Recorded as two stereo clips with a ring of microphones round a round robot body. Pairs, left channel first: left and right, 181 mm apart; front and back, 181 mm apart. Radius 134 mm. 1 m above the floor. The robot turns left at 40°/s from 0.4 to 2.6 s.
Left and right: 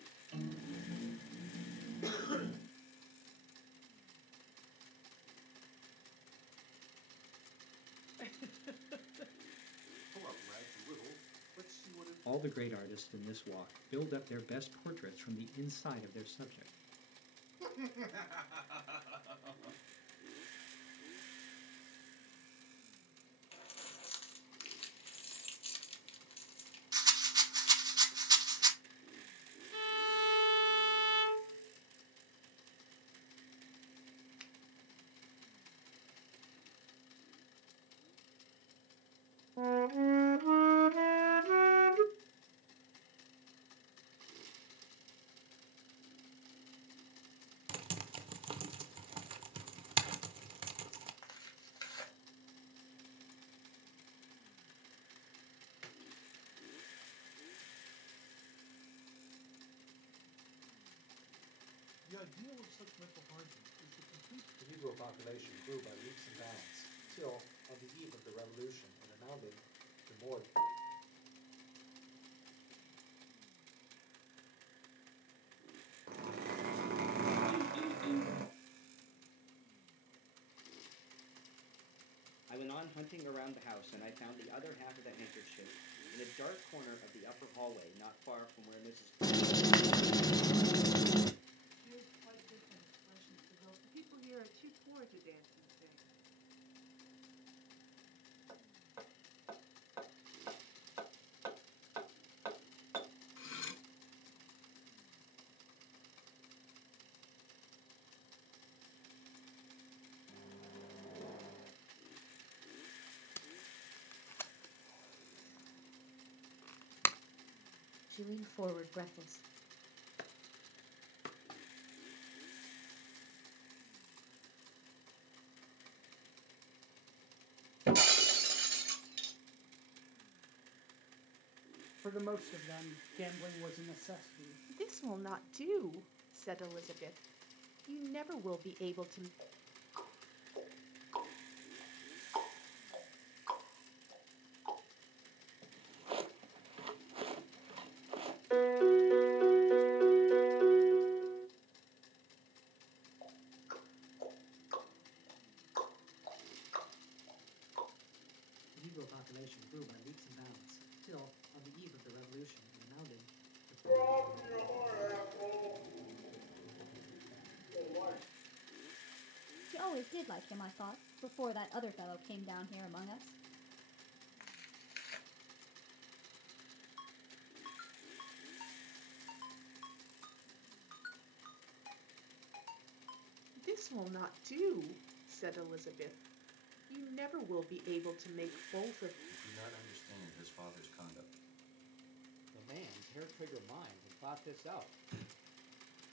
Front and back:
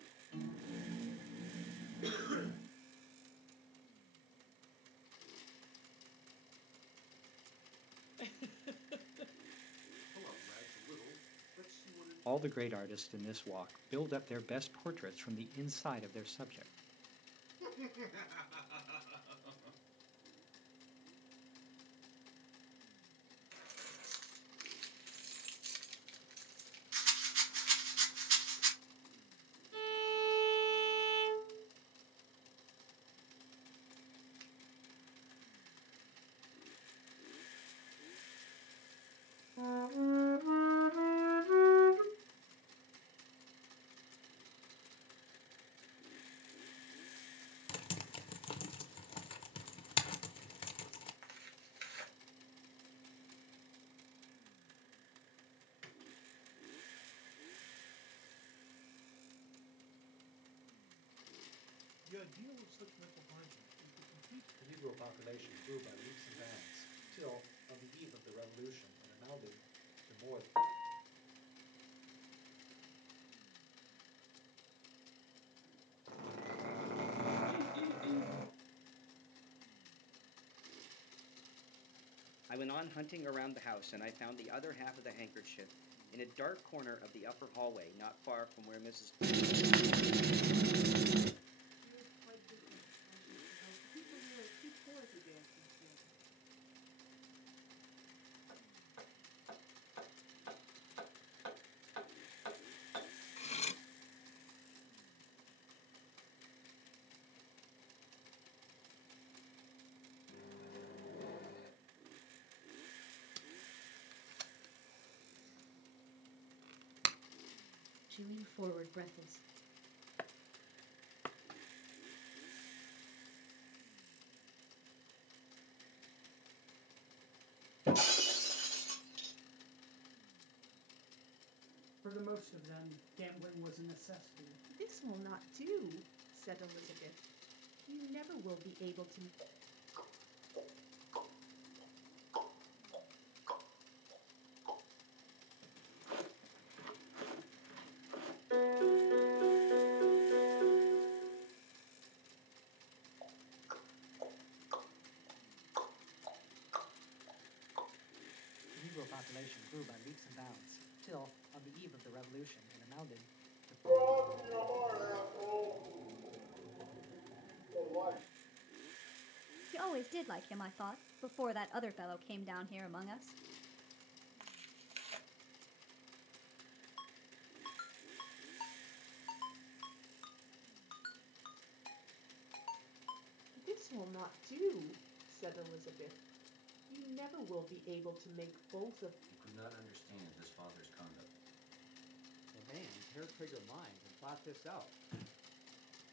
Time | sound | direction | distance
0.3 | a piano | 140° right | 3 m
2.0 | a cough | 165° left | 3 m
8.2 | a giggle | 20° left | 0.7 m
10.1 | a man speaking | 160° right | 2.5 m
12.2 | a man speaking | 95° left | 0.9 m
17.6 | laughter | 160° right | 3 m
23.5 | keys jangling | 150° left | 1.5 m
26.9 | a rattle | 160° right | 1.4 m
29.7 | a violin | 155° right | 2.5 m
34.4 | a finger snap | 175° right | 1.4 m
39.6 | a flute | 140° right | 0.7 m
47.7 | typing on a keyboard | 45° right | 0.6 m
51.2 | tearing paper | 160° left | 1.9 m
55.8 | a splash | 175° right | 4.5 m
62.0 | a man speaking | 160° left | 1.7 m
64.6 | a man speaking | 160° left | 3 m
70.5 | a piano | 100° left | 0.8 m
76.1 | a zipper | 125° right | 2 m
77.5 | throat clearing | straight behind | 3 m
82.5 | a man speaking | 35° left | 0.8 m
89.2 | writing | 160° left | 0.9 m
91.8 | a woman speaking | 175° left | 4 m
93.8 | a woman speaking | 105° right | 1.7 m
98.5 | hammering | 165° right | 3 m
103.4 | cutlery clinking | 60° left | 0.6 m
110.3 | a microwave | 25° left | 1.2 m
113.4 | tape being pulled | 170° left | 0.6 m
118.1 | a woman speaking | 165° left | 1.4 m
120.2 | chopping | 80° left | 0.7 m
121.5 | a splash | 155° left | 1.8 m
127.9 | breaking glass | 115° right | 3.5 m
132.0 | a man speaking | 175° right | 1.3 m
134.7 | a woman speaking | 175° right | 0.8 m
139.4 | ticking | 170° right | 3 m
145.6 | a drawer | 150° right | 0.8 m
148.5 | a piano | 175° right | 1.2 m
153.2 | ticking | 125° left | 2.5 m
158.8 | a man speaking | 85° left | 1.3 m
163.8 | a shout | 115° left | 1.6 m
169.7 | a woman speaking | 90° left | 0.6 m
174.4 | tearing paper | 125° left | 0.9 m
177.0 | a ringtone | 60° left | 1.1 m
183.6 | a woman speaking | 110° right | 1.1 m
189.3 | a man speaking | 160° right | 4.5 m
192.5 | a man speaking | 80° right | 0.9 m
195.1 | breathing | 85° right | 1.3 m